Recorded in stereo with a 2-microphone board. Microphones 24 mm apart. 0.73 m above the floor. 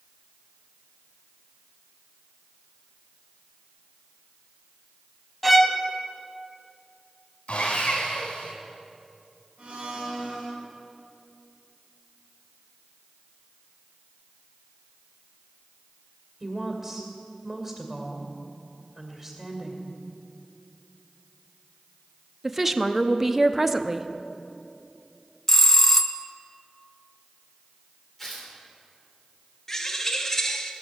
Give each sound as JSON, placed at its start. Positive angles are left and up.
{"t": 5.4, "sound": "a violin", "side_deg": 5, "distance_m": 0.7}
{"t": 7.5, "sound": "sawing", "side_deg": 55, "distance_m": 3.0}
{"t": 9.6, "sound": "a blender", "side_deg": -65, "distance_m": 3.5}
{"t": 16.4, "sound": "a woman speaking", "side_deg": -20, "distance_m": 2.5}
{"t": 22.4, "sound": "a woman speaking", "side_deg": -15, "distance_m": 0.6}
{"t": 25.5, "sound": "a bell", "side_deg": 15, "distance_m": 0.5}
{"t": 28.2, "sound": "tearing paper", "side_deg": 5, "distance_m": 2.5}
{"t": 29.7, "sound": "a bird", "side_deg": 15, "distance_m": 0.9}